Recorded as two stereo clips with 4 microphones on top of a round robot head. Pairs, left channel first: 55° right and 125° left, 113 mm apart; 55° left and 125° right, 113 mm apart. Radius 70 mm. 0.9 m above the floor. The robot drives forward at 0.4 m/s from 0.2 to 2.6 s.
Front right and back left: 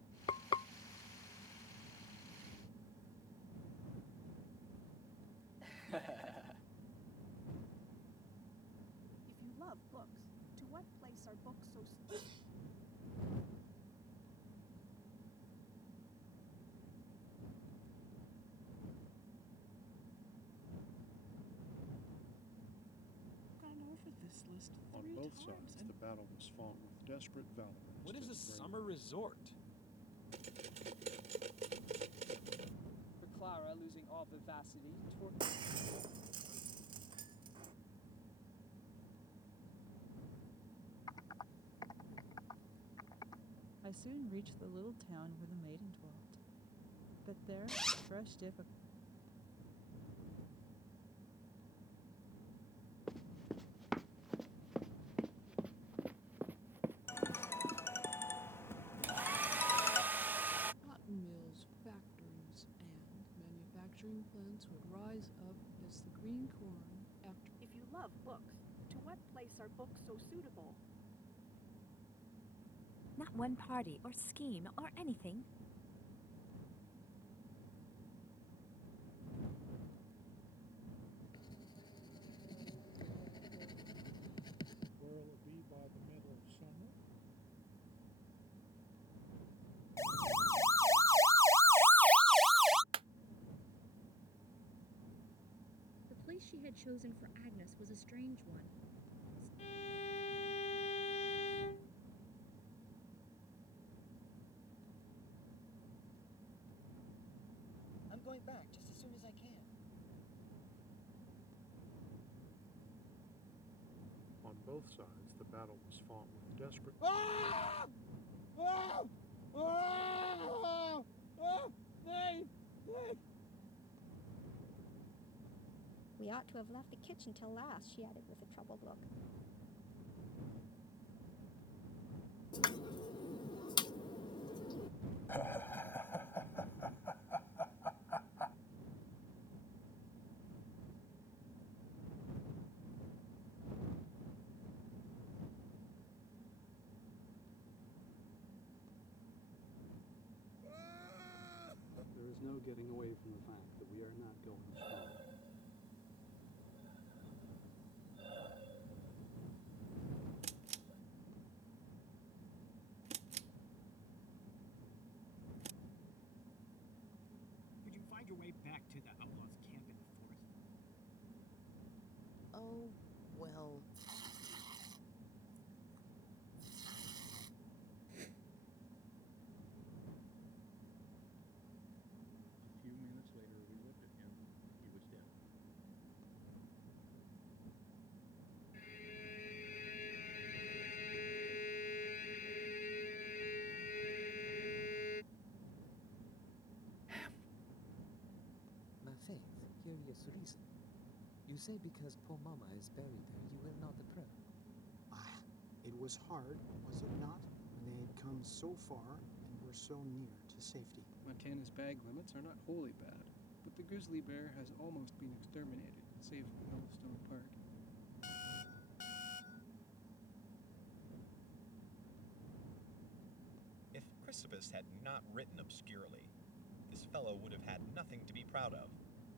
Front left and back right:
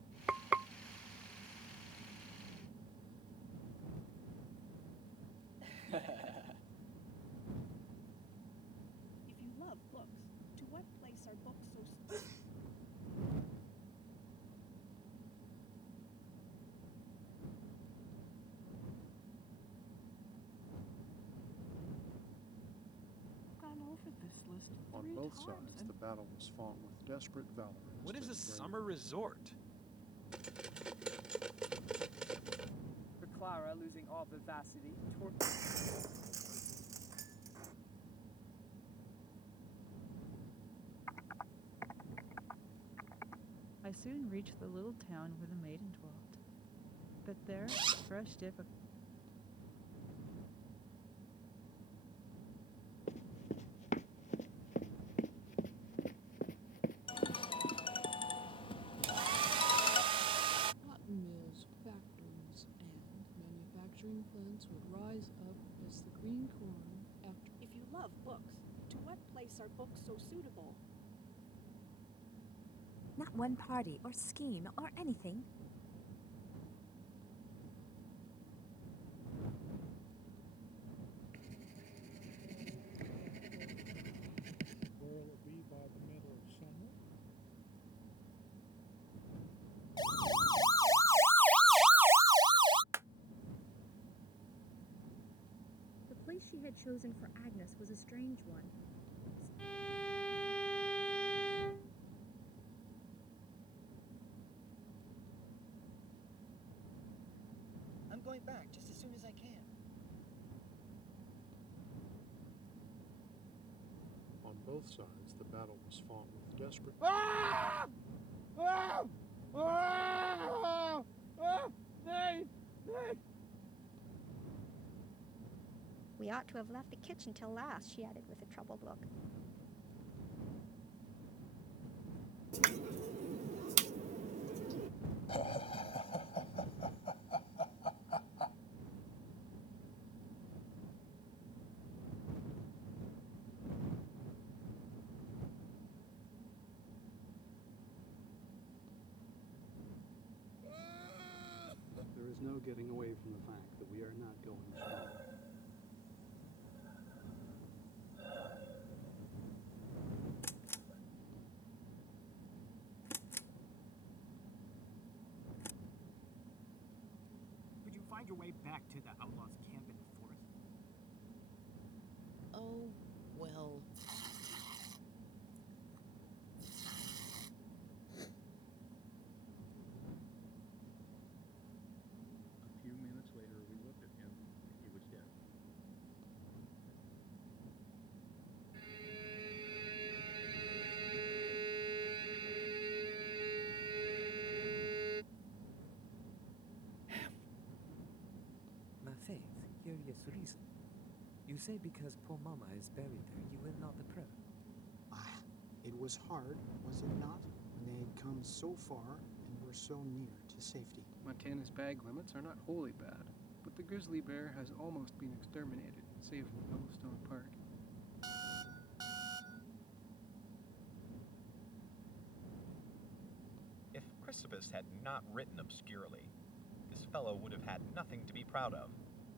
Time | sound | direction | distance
0.3 | frying | 40° right | ?
5.6 | laughter | 150° right | ?
9.3 | a woman speaking | 65° left | ?
12.1 | a sneeze | 170° left | ?
23.6 | a woman speaking | 135° left | ?
24.9 | a man speaking | 65° right | ?
28.0 | a man speaking | 45° right | ?
30.3 | cutlery clinking | 155° left | ?
33.2 | a woman speaking | 15° right | ?
35.4 | breaking glass | 175° left | ?
41.1 | typing on a keyboard | 10° right | ?
43.8 | a woman speaking | 160° left | ?
47.7 | a zipper | 140° right | ?
53.1 | running footsteps | 30° left | ?
57.1 | a ringtone | 15° left | ?
59.0 | a hair dryer | 165° right | ?
60.8 | a woman speaking | 150° right | ?
67.6 | a woman speaking | 160° right | ?
73.2 | a woman speaking | 5° left | ?
81.3 | writing | 110° right | ?
85.0 | a man speaking | 85° left | ?
90.0 | a siren | 5° left | ?
92.9 | a clap | 170° left | ?
96.1 | a woman speaking | 125° left | ?
99.6 | a violin | 25° right | ?
108.1 | a man speaking | 95° right | ?
114.4 | a man speaking | 160° right | ?
117.0 | a scream | 50° right | ?
126.2 | a woman speaking | 40° right | ?
132.5 | a pop | 110° right | ?
135.3 | laughter | 15° left | ?
150.6 | crying | 170° right | ?
152.2 | a man speaking | 95° right | ?
154.7 | breathing | 170° left | ?
160.4 | a camera shutter | 125° left | ?
167.8 | a man speaking | 55° right | ?
172.5 | a woman speaking | 120° right | ?
173.9 | tearing paper | straight behind | ?
178.1 | a whoosh | 115° left | ?
182.6 | a man speaking | 135° left | ?
188.7 | a violin | 75° right | ?
197.1 | whispering | 150° right | ?
199.0 | a man speaking | 70° right | ?
205.1 | a man speaking | straight behind | ?
211.2 | a man speaking | 45° right | ?
218.2 | an alarm | 65° right | ?
223.9 | a man speaking | 135° left | ?